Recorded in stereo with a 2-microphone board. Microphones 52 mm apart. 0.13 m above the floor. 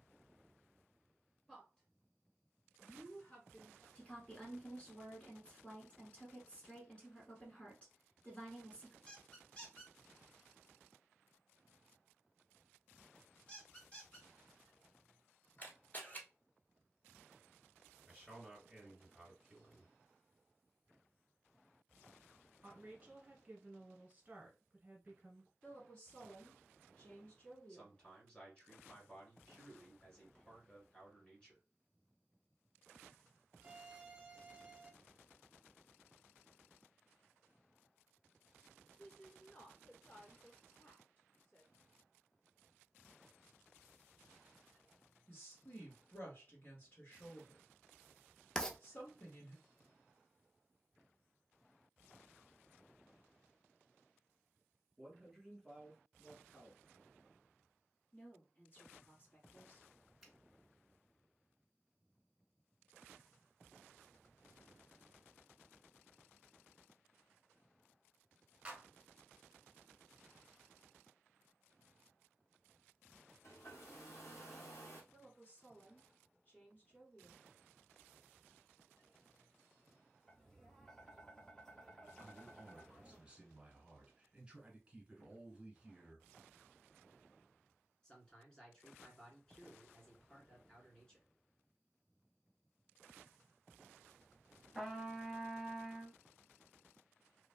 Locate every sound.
1.5 s a woman speaking: 10° left (ahead or behind), 1.4 m; by 3.9 s 35° left (ahead or behind), 1.6 m
4.0 s a woman speaking: 20° left (ahead or behind), 1.4 m
9.1 s a squeak: 25° left (ahead or behind), 1.1 m
15.6 s a camera shutter: 35° left (ahead or behind), 1.2 m
18.1 s a man speaking: 15° left (ahead or behind), 1.9 m
22.6 s a woman speaking: 35° right (ahead or behind), 1.2 m
25.6 s a woman speaking: 25° left (ahead or behind), 1.3 m
27.7 s a man speaking: 25° left (ahead or behind), 1.6 m
33.6 s a violin: 20° right (ahead or behind), 0.9 m
39.0 s a woman speaking: 35° left (ahead or behind), 1.9 m
45.3 s a woman speaking: 45° left (ahead or behind), 1.9 m
48.5 s writing: 10° left (ahead or behind), 0.5 m
55.0 s a man speaking: 5° right (ahead or behind), 1.2 m
58.1 s a woman speaking: 40° left (ahead or behind), 1.7 m
60.2 s a finger snap: centre (ahead or behind), 1.3 m
68.7 s a clap: 20° right (ahead or behind), 0.9 m
73.4 s a hair dryer: 70° left (ahead or behind), 1.9 m
75.1 s a woman speaking: 30° left (ahead or behind), 1.5 m
80.3 s tapping: 10° left (ahead or behind), 0.8 m
82.2 s a man speaking: 20° right (ahead or behind), 1.2 m
88.0 s a man speaking: 15° left (ahead or behind), 2 m
94.8 s a trumpet: 5° left (ahead or behind), 0.9 m